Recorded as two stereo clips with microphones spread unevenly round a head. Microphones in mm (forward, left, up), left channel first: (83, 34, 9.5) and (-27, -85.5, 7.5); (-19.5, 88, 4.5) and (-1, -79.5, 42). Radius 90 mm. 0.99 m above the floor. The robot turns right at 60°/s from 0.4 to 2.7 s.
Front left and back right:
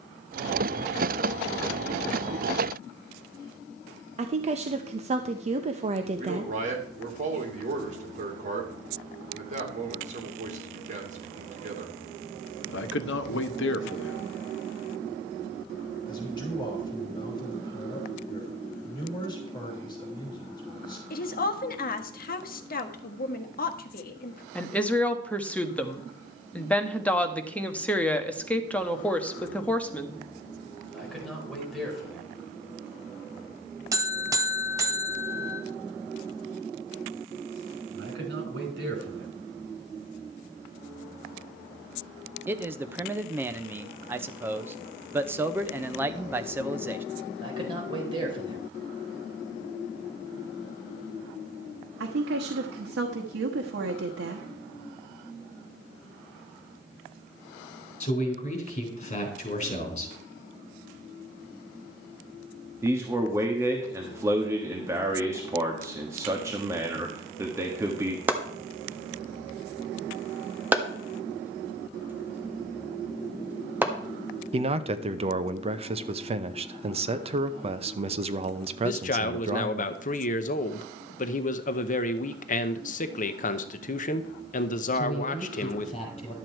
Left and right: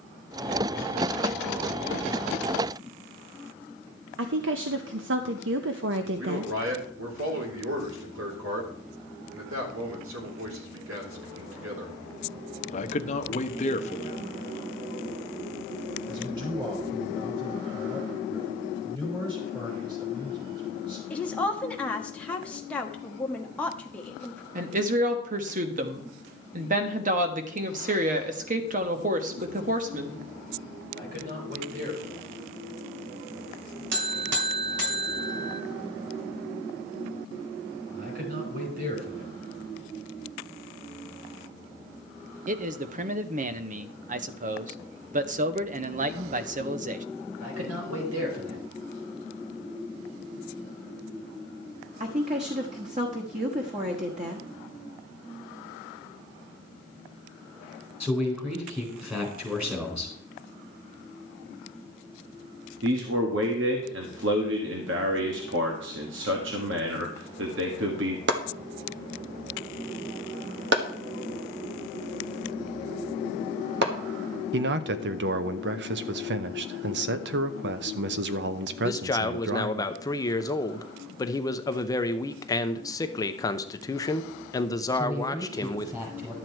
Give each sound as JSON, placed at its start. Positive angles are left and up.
{"t": 4.2, "sound": "a woman speaking", "azimuth_deg": -90, "distance_m": 0.8}
{"t": 6.2, "sound": "a man speaking", "azimuth_deg": -90, "distance_m": 3.0}
{"t": 12.7, "sound": "a man speaking", "azimuth_deg": 50, "distance_m": 0.9}
{"t": 16.1, "sound": "a man speaking", "azimuth_deg": -15, "distance_m": 5.0}
{"t": 21.1, "sound": "a woman speaking", "azimuth_deg": 15, "distance_m": 1.2}
{"t": 24.6, "sound": "a woman speaking", "azimuth_deg": -35, "distance_m": 1.3}
{"t": 30.9, "sound": "a man speaking", "azimuth_deg": -40, "distance_m": 4.5}
{"t": 33.9, "sound": "a buzzer", "azimuth_deg": -65, "distance_m": 2.0}
{"t": 37.9, "sound": "a man speaking", "azimuth_deg": -115, "distance_m": 4.5}
{"t": 42.5, "sound": "a man speaking", "azimuth_deg": -70, "distance_m": 0.7}
{"t": 47.4, "sound": "a man speaking", "azimuth_deg": -70, "distance_m": 4.0}
{"t": 52.0, "sound": "a woman speaking", "azimuth_deg": -135, "distance_m": 1.2}
{"t": 58.0, "sound": "a man speaking", "azimuth_deg": 0, "distance_m": 4.0}
{"t": 62.8, "sound": "a man speaking", "azimuth_deg": -60, "distance_m": 1.4}
{"t": 68.3, "sound": "chopping", "azimuth_deg": -55, "distance_m": 1.5}
{"t": 74.5, "sound": "a man speaking", "azimuth_deg": -90, "distance_m": 0.8}
{"t": 78.8, "sound": "a man speaking", "azimuth_deg": 50, "distance_m": 0.7}
{"t": 84.9, "sound": "a man speaking", "azimuth_deg": -5, "distance_m": 6.5}